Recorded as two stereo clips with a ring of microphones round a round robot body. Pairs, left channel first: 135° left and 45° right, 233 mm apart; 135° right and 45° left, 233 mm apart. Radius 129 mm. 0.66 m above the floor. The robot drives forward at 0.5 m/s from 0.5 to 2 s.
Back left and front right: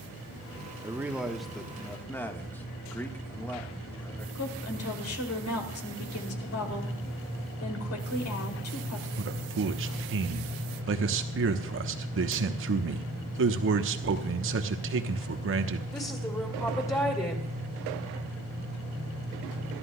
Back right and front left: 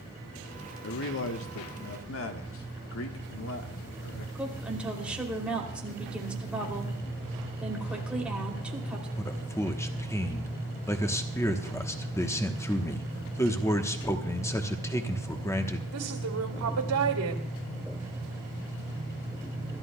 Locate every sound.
0.8 s a man speaking: 120° right, 1.1 m; by 4.2 s 145° right, 1.4 m
4.3 s a woman speaking: 130° left, 3 m
9.2 s a man speaking: 60° right, 1.1 m
15.9 s a woman speaking: 60° left, 2.5 m